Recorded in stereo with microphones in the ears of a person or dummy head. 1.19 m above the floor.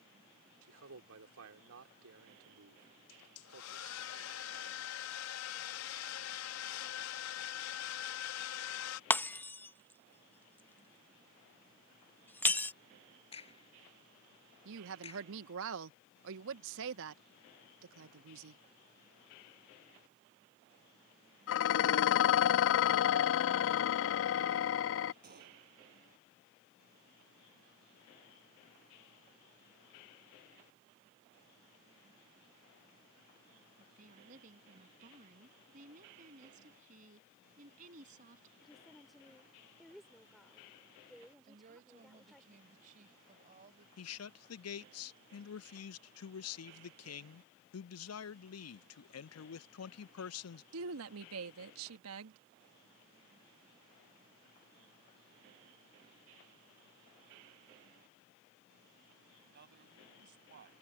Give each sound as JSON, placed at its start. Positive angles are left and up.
{"t": 0.6, "sound": "a man speaking", "side_deg": -75}
{"t": 3.1, "sound": "a hair dryer", "side_deg": 85}
{"t": 9.1, "sound": "breaking glass", "side_deg": 10}
{"t": 13.3, "sound": "a crack", "side_deg": 30}
{"t": 14.7, "sound": "a woman speaking", "side_deg": -65}
{"t": 21.5, "sound": "dishes clattering", "side_deg": 70}
{"t": 25.2, "sound": "a gunshot", "side_deg": -45}
{"t": 33.8, "sound": "a woman speaking", "side_deg": -45}
{"t": 38.6, "sound": "a woman speaking", "side_deg": 0}
{"t": 41.5, "sound": "a woman speaking", "side_deg": -45}
{"t": 44.0, "sound": "a man speaking", "side_deg": 75}
{"t": 50.7, "sound": "a woman speaking", "side_deg": -80}
{"t": 59.5, "sound": "a man speaking", "side_deg": -55}